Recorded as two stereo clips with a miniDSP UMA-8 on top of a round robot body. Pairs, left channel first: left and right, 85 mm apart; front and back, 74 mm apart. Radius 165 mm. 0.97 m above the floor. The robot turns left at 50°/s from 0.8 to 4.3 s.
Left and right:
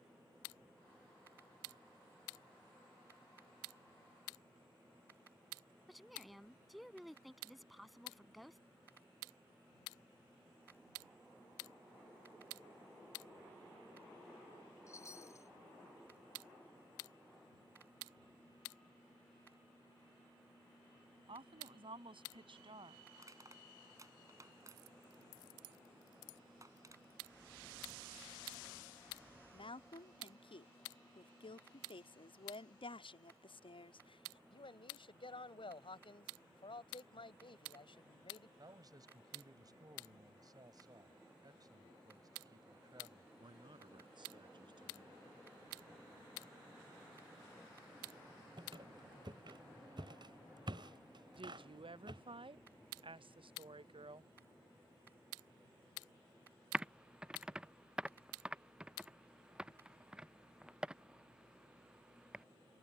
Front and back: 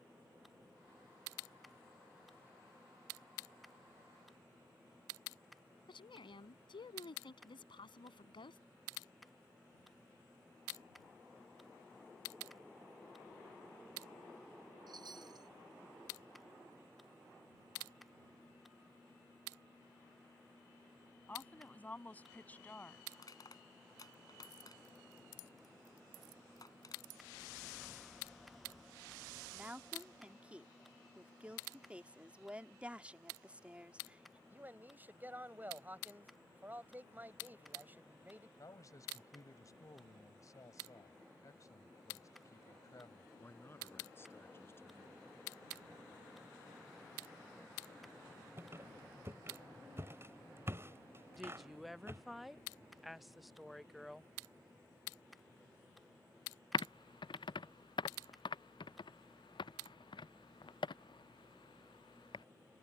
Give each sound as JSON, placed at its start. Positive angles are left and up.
{"t": 5.9, "sound": "a woman speaking", "azimuth_deg": 0}
{"t": 14.9, "sound": "a chime", "azimuth_deg": 145}
{"t": 21.3, "sound": "a woman speaking", "azimuth_deg": -70}
{"t": 23.2, "sound": "crushing", "azimuth_deg": -35}
{"t": 29.5, "sound": "a woman speaking", "azimuth_deg": 105}
{"t": 34.5, "sound": "a man speaking", "azimuth_deg": 110}
{"t": 38.6, "sound": "a man speaking", "azimuth_deg": -45}
{"t": 43.4, "sound": "a man speaking", "azimuth_deg": -60}
{"t": 48.6, "sound": "a squeak", "azimuth_deg": -125}
{"t": 51.4, "sound": "a woman speaking", "azimuth_deg": -90}
{"t": 56.7, "sound": "typing on a keyboard", "azimuth_deg": -10}